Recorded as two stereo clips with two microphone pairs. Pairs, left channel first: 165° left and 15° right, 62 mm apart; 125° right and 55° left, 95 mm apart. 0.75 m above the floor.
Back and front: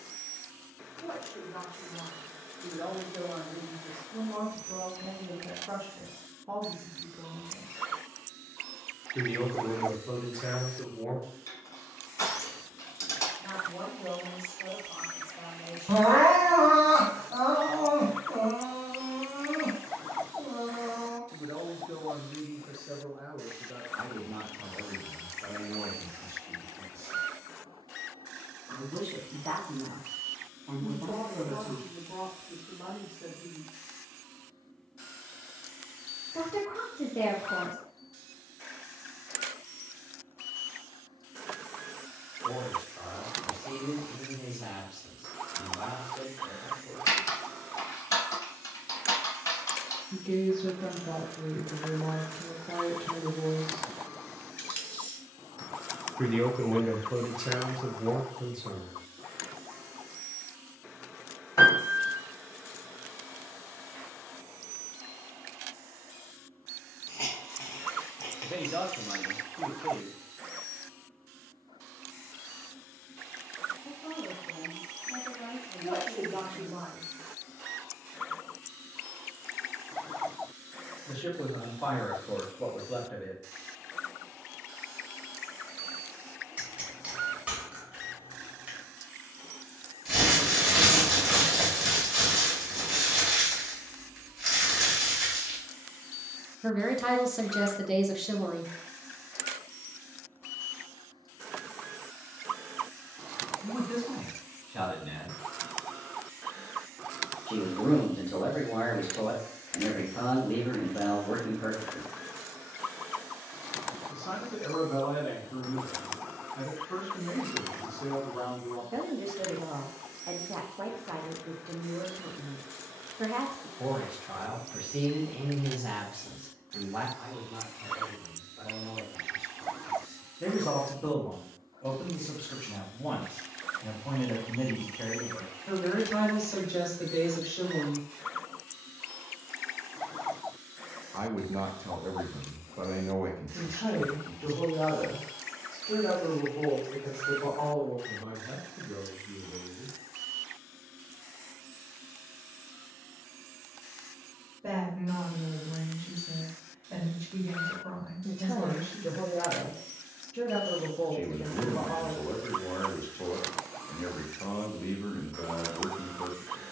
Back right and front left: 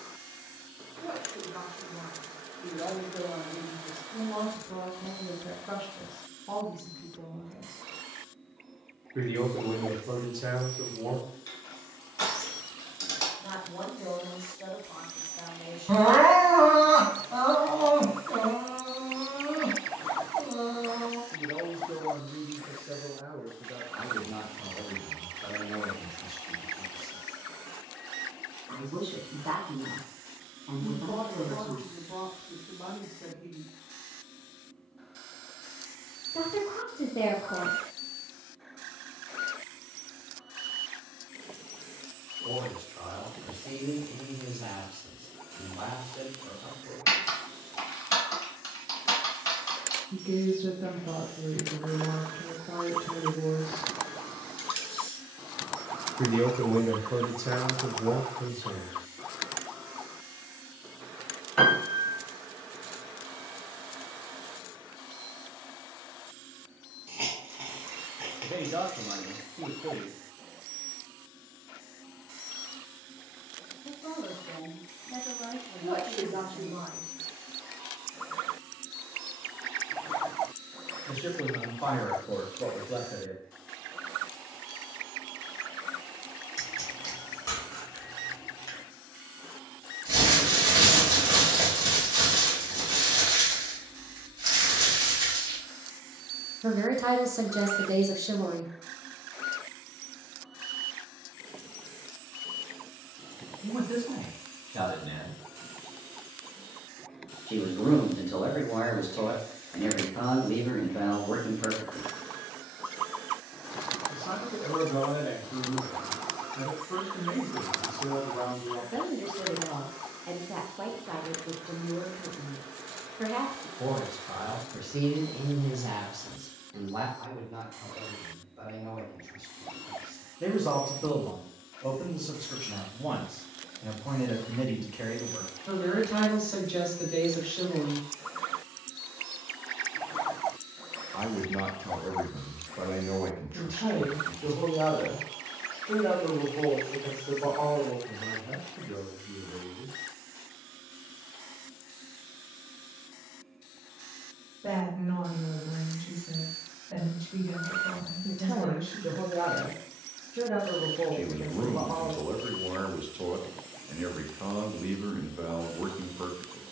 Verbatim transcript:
E là, on peut avoir une question, moi, tu peux répondre ne cache pas, je pense. Prendre, c'est plutôt un cas. To be open with a pleasant sound of warmth. Not one building stood upon its foundation. You would always go on reading for several hours without... I did not tell everyone, but I know I can trust you to keep it secret. I wish it that enough. And without your response... Mister Money said he... Doctor Croft is there, of course. For his trial, proceeded in his absence, and lasted for upwards. He gazed at them thoughtfully and remarked in a quiet tone of voice. Through the open window floated sounds of warmth and song. If any dogs were mine, he was pretty. You actually got your line. The ship was on fire, of course, what was left of it. Her very title suggests the days of chivalry. You went this way, shouted Ned. She was groomed until every wire was taut and every cog, lever, and valve working perfectly. The sight of the Arabella at anchor in the bay had at first amazed him as he sailed around the rock. Ben understood it all, and sat quite silent with demure countenance. Perhaps Forrest's trial proceeded in his absence, and laughed. I did not tell everyone, but I know I can trust you. They resolved to build one, opened the subscription at once, and appointed a committee to carry the work. Her very title suggests the days of chivalry. I would not tell everyone, but I know I can trust you. In time, Jehoiada stirred up a revolt against the Baal woman. I have to go, he evaded. Bad, naughty old ring, she said, and then she began to cry. In time, Jehoiada stirred up a revolt against the Baal woman. Until every wire was taut and every cog, lever, and valve working perfectly.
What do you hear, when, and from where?
1.0 s a woman speaking: 140° left, 1.2 m
2.6 s a man speaking: 45° right, 0.9 m
4.1 s a woman speaking: 30° right, 1.0 m
9.2 s a man speaking: 95° left, 0.9 m
11.5 s crushing: 175° right, 1.0 m
13.4 s a woman speaking: 155° left, 1.5 m
15.9 s crying: 20° right, 1.5 m
21.3 s a man speaking: 40° left, 0.7 m
23.9 s a man speaking: 30° right, 0.9 m
28.7 s a woman speaking: 35° left, 1.0 m
30.8 s a woman speaking: 170° left, 1.1 m
36.3 s a woman speaking: 155° right, 0.5 m
42.4 s a man speaking: 55° left, 1.4 m
47.1 s typing on a keyboard: straight behind, 1.0 m
50.1 s a woman speaking: 85° left, 0.5 m
54.6 s tape being pulled: 120° right, 0.5 m
56.2 s a man speaking: 50° left, 0.6 m
61.6 s a piano: 150° left, 1.5 m
67.1 s a hiss: 120° left, 0.7 m
68.4 s a man speaking: 50° left, 0.5 m
73.8 s a woman speaking: 170° right, 0.7 m
75.8 s a woman speaking: 55° left, 1.2 m
81.1 s a man speaking: 105° right, 1.0 m
86.6 s a pop: 75° right, 0.9 m
90.0 s crumpling: 70° left, 1.5 m
96.6 s a woman speaking: 55° left, 0.5 m
103.6 s a man speaking: 60° left, 1.7 m
107.5 s a man speaking: 150° right, 0.9 m
114.1 s a man speaking: 175° right, 1.0 m
118.9 s a woman speaking: 20° right, 0.7 m
123.8 s a man speaking: 40° left, 0.7 m
127.2 s a man speaking: 60° left, 1.5 m
130.4 s a man speaking: 130° left, 1.1 m
135.7 s a woman speaking: 155° left, 1.3 m
141.1 s a man speaking: straight ahead, 0.6 m
143.5 s a woman speaking: 130° left, 1.1 m
148.1 s a man speaking: 25° left, 0.8 m
154.6 s a woman speaking: 20° left, 1.4 m
158.2 s a woman speaking: 105° left, 0.7 m
161.1 s a man speaking: 125° left, 0.5 m